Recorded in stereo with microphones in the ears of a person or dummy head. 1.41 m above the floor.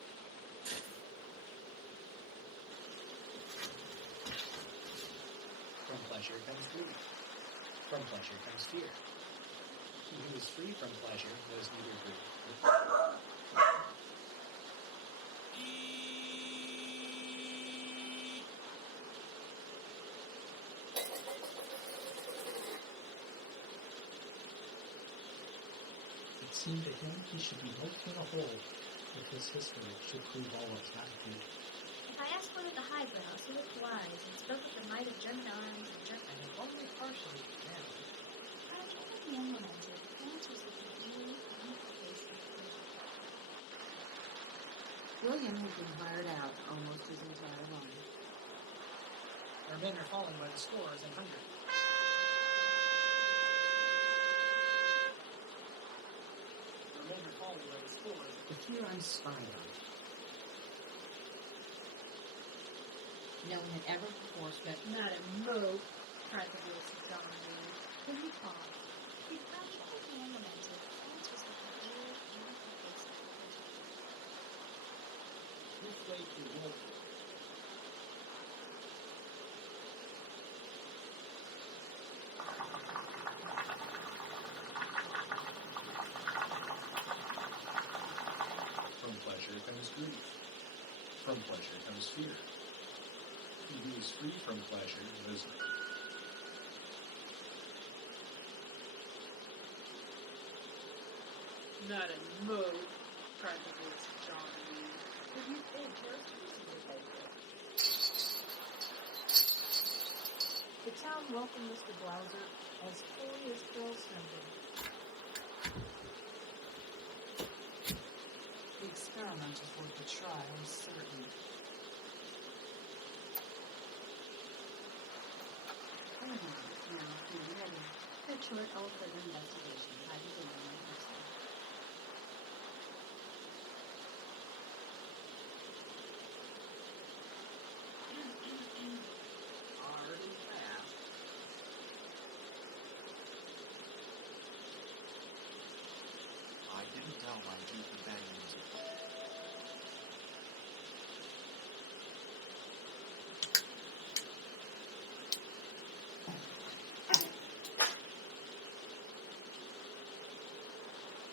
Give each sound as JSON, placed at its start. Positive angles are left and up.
{"t": 0.7, "sound": "a gunshot", "side_deg": -30, "distance_m": 2.5}
{"t": 3.3, "sound": "scissors", "side_deg": -5, "distance_m": 1.8}
{"t": 5.9, "sound": "a man speaking", "side_deg": -45, "distance_m": 1.0}
{"t": 12.6, "sound": "a shout", "side_deg": -55, "distance_m": 0.5}
{"t": 15.5, "sound": "a phone buzzing", "side_deg": 0, "distance_m": 2.5}
{"t": 20.9, "sound": "dishes clattering", "side_deg": -25, "distance_m": 1.4}
{"t": 26.4, "sound": "a man speaking", "side_deg": 40, "distance_m": 1.1}
{"t": 32.1, "sound": "a woman speaking", "side_deg": 55, "distance_m": 0.9}
{"t": 36.3, "sound": "a man speaking", "side_deg": -5, "distance_m": 2.0}
{"t": 38.7, "sound": "a woman speaking", "side_deg": -35, "distance_m": 2.5}
{"t": 45.2, "sound": "a woman speaking", "side_deg": -60, "distance_m": 0.7}
{"t": 49.7, "sound": "a man speaking", "side_deg": -55, "distance_m": 1.1}
{"t": 51.7, "sound": "a trumpet", "side_deg": -65, "distance_m": 0.6}
{"t": 56.9, "sound": "a man speaking", "side_deg": -20, "distance_m": 1.5}
{"t": 58.5, "sound": "a man speaking", "side_deg": -75, "distance_m": 0.6}
{"t": 63.4, "sound": "a woman speaking", "side_deg": -45, "distance_m": 1.7}
{"t": 64.8, "sound": "a woman speaking", "side_deg": -25, "distance_m": 1.1}
{"t": 69.5, "sound": "a woman speaking", "side_deg": -80, "distance_m": 0.9}
{"t": 75.8, "sound": "a man speaking", "side_deg": -35, "distance_m": 0.7}
{"t": 82.4, "sound": "boiling", "side_deg": -5, "distance_m": 0.8}
{"t": 89.0, "sound": "a man speaking", "side_deg": 75, "distance_m": 0.9}
{"t": 95.6, "sound": "a piano", "side_deg": -70, "distance_m": 0.9}
{"t": 101.8, "sound": "a woman speaking", "side_deg": -10, "distance_m": 1.2}
{"t": 105.7, "sound": "a woman speaking", "side_deg": -35, "distance_m": 2.0}
{"t": 107.8, "sound": "a rattle", "side_deg": -30, "distance_m": 1.7}
{"t": 110.8, "sound": "a woman speaking", "side_deg": 20, "distance_m": 0.6}
{"t": 114.8, "sound": "tearing paper", "side_deg": -5, "distance_m": 2.0}
{"t": 118.8, "sound": "a woman speaking", "side_deg": 0, "distance_m": 2.5}
{"t": 123.2, "sound": "a squeak", "side_deg": -5, "distance_m": 1.5}
{"t": 126.2, "sound": "a woman speaking", "side_deg": -25, "distance_m": 1.3}
{"t": 138.1, "sound": "throat clearing", "side_deg": -5, "distance_m": 2.0}
{"t": 139.8, "sound": "a woman speaking", "side_deg": -75, "distance_m": 0.7}
{"t": 146.7, "sound": "a man speaking", "side_deg": -75, "distance_m": 0.6}
{"t": 148.7, "sound": "a bell", "side_deg": 55, "distance_m": 0.5}
{"t": 153.4, "sound": "crushing", "side_deg": 15, "distance_m": 0.6}
{"t": 156.3, "sound": "a cough", "side_deg": 35, "distance_m": 0.7}
{"t": 157.8, "sound": "a clap", "side_deg": 5, "distance_m": 1.5}